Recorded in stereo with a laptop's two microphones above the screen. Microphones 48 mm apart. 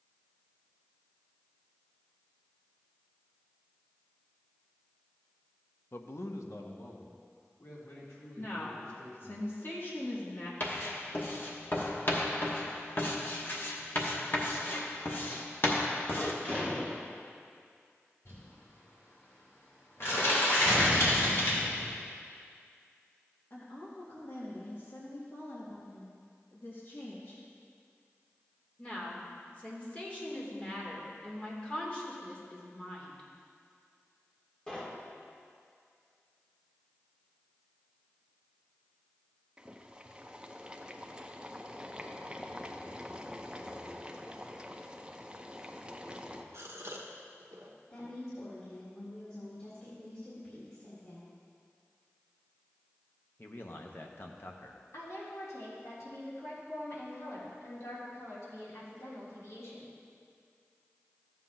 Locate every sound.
5.9 s a man speaking: 50° left (ahead or behind), 0.7 m; by 9.4 s 75° left (ahead or behind), 3.5 m
8.4 s a woman speaking: 50° left (ahead or behind), 2.5 m
10.6 s writing: 45° left (ahead or behind), 0.9 m
16.4 s a door slam: 30° left (ahead or behind), 3 m
18.2 s crumpling: 60° left (ahead or behind), 3 m
20.6 s an explosion: 10° left (ahead or behind), 2 m
23.5 s a woman speaking: 50° left (ahead or behind), 1.8 m
28.8 s a woman speaking: 25° left (ahead or behind), 3 m
34.7 s knocking: 15° left (ahead or behind), 1.9 m
39.6 s boiling: 20° right (ahead or behind), 0.7 m
46.5 s a gasp: 70° right (ahead or behind), 1.3 m
47.9 s a woman speaking: 55° left (ahead or behind), 1.6 m
53.4 s a man speaking: 45° left (ahead or behind), 0.8 m
54.9 s a woman speaking: 80° left, 3 m